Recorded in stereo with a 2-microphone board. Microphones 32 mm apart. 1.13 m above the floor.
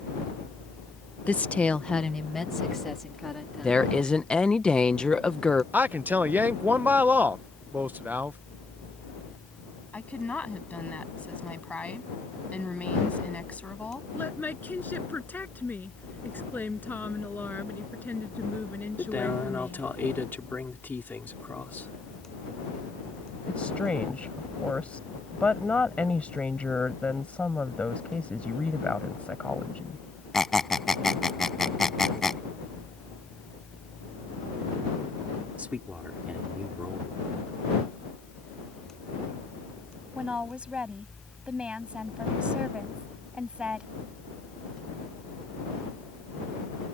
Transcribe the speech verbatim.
This tale had an immense success in Carantana. There isn't any danger of Ger- I can tell a Yank one mile off, boasted Alf. I could not have done that, says my pride, and remains inexorable. Let my kinship protect me, exclaimed Tom in alarm, and he pretended to move an inch away. Sit down and I'll tell Ada to bring the tea things across. It's strange, of course, but not any stranger than some of those cases you read about in psychology. Sweetwater and a new role. When all was ready, the man sent for his servants and said,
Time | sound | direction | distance
1.3 | a woman speaking | 50° left (ahead or behind) | ?
3.6 | a woman speaking | 30° left (ahead or behind) | ?
5.7 | a man speaking | 60° right (ahead or behind) | ?
9.9 | a woman speaking | 45° left (ahead or behind) | ?
14.2 | a woman speaking | 65° left (ahead or behind) | ?
19.0 | a man speaking | 70° left (ahead or behind) | ?
23.5 | a woman speaking | 35° left (ahead or behind) | ?
30.3 | a squeak | 5° left (ahead or behind) | ?
35.6 | a man speaking | 50° right (ahead or behind) | ?
40.1 | a woman speaking | 35° right (ahead or behind) | ?